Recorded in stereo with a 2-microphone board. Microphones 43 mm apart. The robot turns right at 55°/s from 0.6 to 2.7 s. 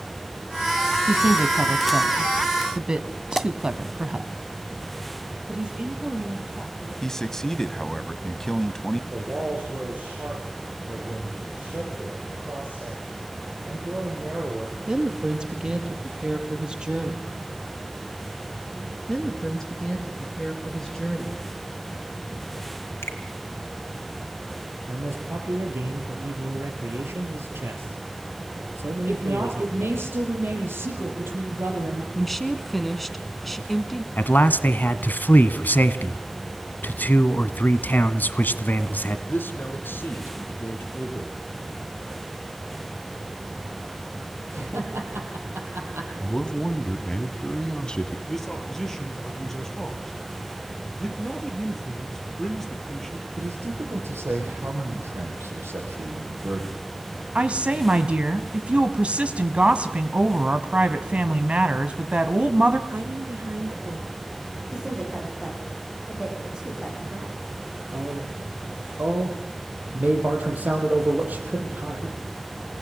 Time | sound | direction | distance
1.1 | a woman speaking | 30° right (ahead or behind) | 1.2 m
3.3 | a pop | centre (ahead or behind) | 0.6 m
5.5 | a woman speaking | 25° right (ahead or behind) | 5 m
7.0 | a man speaking | 10° left (ahead or behind) | 1.0 m
9.1 | a man speaking | 40° right (ahead or behind) | 6 m
14.9 | a woman speaking | 20° right (ahead or behind) | 4.5 m
19.1 | a woman speaking | 5° left (ahead or behind) | 3 m
23.0 | a finger snap | 65° left (ahead or behind) | 3.5 m
24.9 | a man speaking | 65° right (ahead or behind) | 3.5 m
29.1 | a woman speaking | 65° right (ahead or behind) | 7.5 m
32.1 | a woman speaking | 5° left (ahead or behind) | 1.8 m
34.2 | a man speaking | 45° left (ahead or behind) | 1.4 m
39.3 | a man speaking | 55° left (ahead or behind) | 3 m
44.5 | laughter | 80° right | 7 m
46.2 | a man speaking | 20° left (ahead or behind) | 1.6 m
48.3 | a man speaking | 5° left (ahead or behind) | 4 m
53.4 | a man speaking | 70° right (ahead or behind) | 8.5 m
57.4 | a woman speaking | 30° right (ahead or behind) | 1.5 m
62.9 | a woman speaking | 55° right (ahead or behind) | 3 m
64.7 | a woman speaking | 15° right (ahead or behind) | 9.5 m
67.9 | a man speaking | 40° right (ahead or behind) | 6 m